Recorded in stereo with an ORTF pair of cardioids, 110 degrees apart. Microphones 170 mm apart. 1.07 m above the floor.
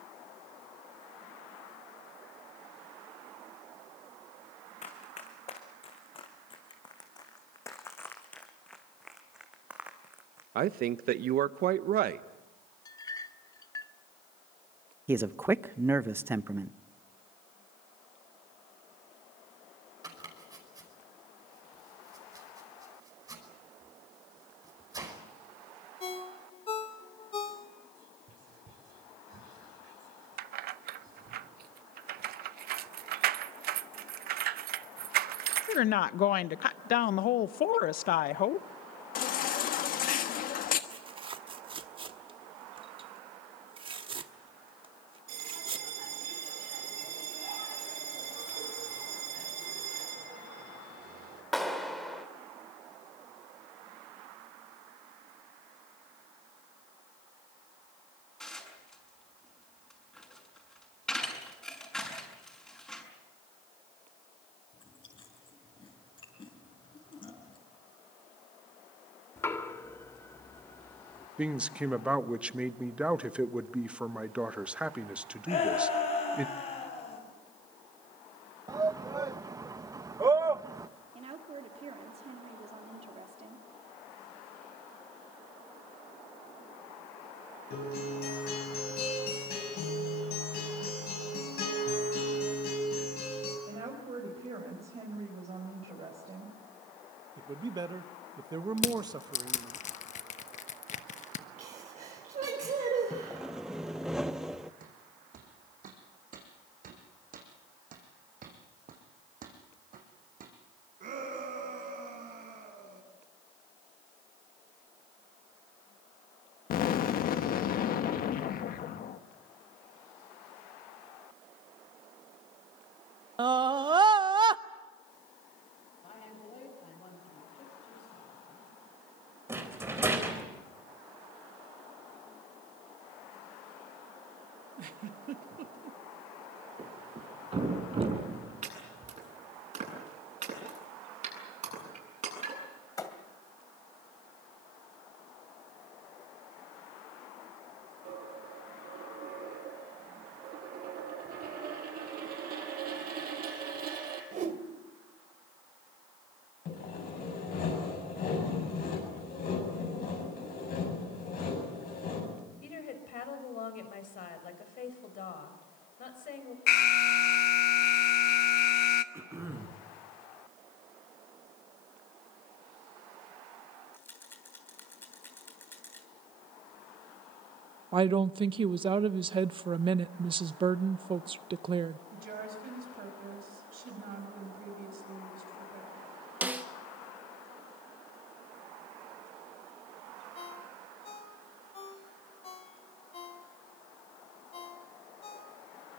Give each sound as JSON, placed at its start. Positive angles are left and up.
{"t": 4.8, "sound": "running footsteps", "azimuth_deg": 45, "distance_m": 3.5}
{"t": 10.6, "sound": "a woman speaking", "azimuth_deg": -60, "distance_m": 0.7}
{"t": 12.8, "sound": "a clink", "azimuth_deg": 20, "distance_m": 0.8}
{"t": 15.1, "sound": "a man speaking", "azimuth_deg": -15, "distance_m": 0.6}
{"t": 20.0, "sound": "chopping", "azimuth_deg": -20, "distance_m": 5.0}
{"t": 26.0, "sound": "a ringtone", "azimuth_deg": 30, "distance_m": 2.5}
{"t": 27.9, "sound": "whispering", "azimuth_deg": -55, "distance_m": 5.0}
{"t": 30.4, "sound": "keys jangling", "azimuth_deg": -65, "distance_m": 0.6}
{"t": 35.7, "sound": "a woman speaking", "azimuth_deg": 60, "distance_m": 0.6}
{"t": 39.1, "sound": "a baby crying", "azimuth_deg": 55, "distance_m": 1.3}
{"t": 40.9, "sound": "tearing paper", "azimuth_deg": -30, "distance_m": 1.1}
{"t": 45.3, "sound": "a bell", "azimuth_deg": -65, "distance_m": 4.0}
{"t": 51.5, "sound": "a clap", "azimuth_deg": 0, "distance_m": 3.0}
{"t": 58.4, "sound": "dishes clattering", "azimuth_deg": 5, "distance_m": 6.5}
{"t": 64.7, "sound": "chewing", "azimuth_deg": 30, "distance_m": 6.0}
{"t": 69.4, "sound": "knocking", "azimuth_deg": 15, "distance_m": 1.5}
{"t": 71.4, "sound": "a man speaking", "azimuth_deg": -5, "distance_m": 0.9}
{"t": 75.5, "sound": "a shout", "azimuth_deg": 50, "distance_m": 9.0}
{"t": 78.7, "sound": "a shout", "azimuth_deg": -20, "distance_m": 0.8}
{"t": 81.2, "sound": "a woman speaking", "azimuth_deg": -35, "distance_m": 3.0}
{"t": 87.7, "sound": "a guitar", "azimuth_deg": 65, "distance_m": 8.5}
{"t": 93.7, "sound": "a woman speaking", "azimuth_deg": -35, "distance_m": 5.0}
{"t": 97.4, "sound": "a man speaking", "azimuth_deg": -25, "distance_m": 1.1}
{"t": 98.8, "sound": "crushing", "azimuth_deg": 45, "distance_m": 1.2}
{"t": 101.6, "sound": "a sneeze", "azimuth_deg": -50, "distance_m": 5.0}
{"t": 103.1, "sound": "sawing", "azimuth_deg": -5, "distance_m": 0.9}
{"t": 104.8, "sound": "footsteps", "azimuth_deg": -55, "distance_m": 3.5}
{"t": 111.0, "sound": "a shout", "azimuth_deg": -50, "distance_m": 9.0}
{"t": 116.7, "sound": "an explosion", "azimuth_deg": 60, "distance_m": 1.4}
{"t": 123.4, "sound": "a scream", "azimuth_deg": -25, "distance_m": 0.8}
{"t": 126.0, "sound": "a woman speaking", "azimuth_deg": 40, "distance_m": 7.5}
{"t": 129.5, "sound": "a rattle", "azimuth_deg": -15, "distance_m": 4.0}
{"t": 134.8, "sound": "a giggle", "azimuth_deg": -60, "distance_m": 1.0}
{"t": 136.8, "sound": "a thud", "azimuth_deg": -35, "distance_m": 4.5}
{"t": 138.6, "sound": "chopping", "azimuth_deg": -45, "distance_m": 8.5}
{"t": 143.0, "sound": "a thud", "azimuth_deg": 20, "distance_m": 2.5}
{"t": 148.1, "sound": "a dropped coin", "azimuth_deg": -65, "distance_m": 3.5}
{"t": 154.3, "sound": "a whoosh", "azimuth_deg": -50, "distance_m": 2.5}
{"t": 156.7, "sound": "sawing", "azimuth_deg": 60, "distance_m": 8.0}
{"t": 162.6, "sound": "a woman speaking", "azimuth_deg": 55, "distance_m": 4.5}
{"t": 166.7, "sound": "an alarm", "azimuth_deg": 70, "distance_m": 1.0}
{"t": 169.1, "sound": "throat clearing", "azimuth_deg": -15, "distance_m": 3.5}
{"t": 173.9, "sound": "a rattle", "azimuth_deg": 10, "distance_m": 3.0}
{"t": 177.9, "sound": "a woman speaking", "azimuth_deg": -30, "distance_m": 0.5}
{"t": 182.1, "sound": "a woman speaking", "azimuth_deg": -65, "distance_m": 5.5}
{"t": 186.4, "sound": "a snare drum", "azimuth_deg": -10, "distance_m": 1.8}
{"t": 190.3, "sound": "a ringtone", "azimuth_deg": 35, "distance_m": 3.5}